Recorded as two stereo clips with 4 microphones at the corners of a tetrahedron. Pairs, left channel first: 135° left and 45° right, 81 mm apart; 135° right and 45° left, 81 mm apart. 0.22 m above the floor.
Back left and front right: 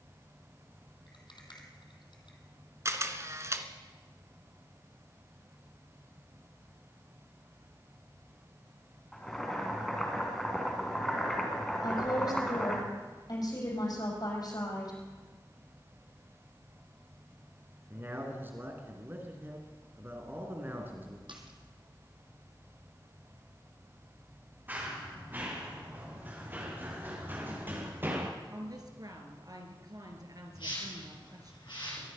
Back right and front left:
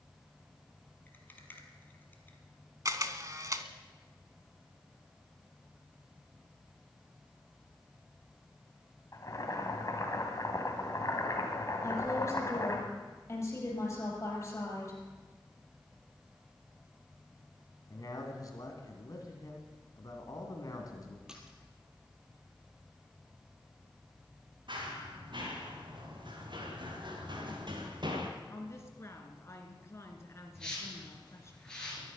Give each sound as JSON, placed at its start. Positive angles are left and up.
{"t": 1.1, "sound": "a rattle", "azimuth_deg": 160, "distance_m": 1.6}
{"t": 2.9, "sound": "a camera shutter", "azimuth_deg": 5, "distance_m": 0.9}
{"t": 9.1, "sound": "boiling", "azimuth_deg": -145, "distance_m": 2.0}
{"t": 11.8, "sound": "a woman speaking", "azimuth_deg": 170, "distance_m": 5.5}
{"t": 17.9, "sound": "a man speaking", "azimuth_deg": -105, "distance_m": 2.0}
{"t": 21.3, "sound": "a splash", "azimuth_deg": -35, "distance_m": 2.0}
{"t": 24.7, "sound": "running footsteps", "azimuth_deg": 25, "distance_m": 5.5}
{"t": 28.5, "sound": "a woman speaking", "azimuth_deg": -80, "distance_m": 2.5}
{"t": 30.6, "sound": "a whoosh", "azimuth_deg": 145, "distance_m": 4.5}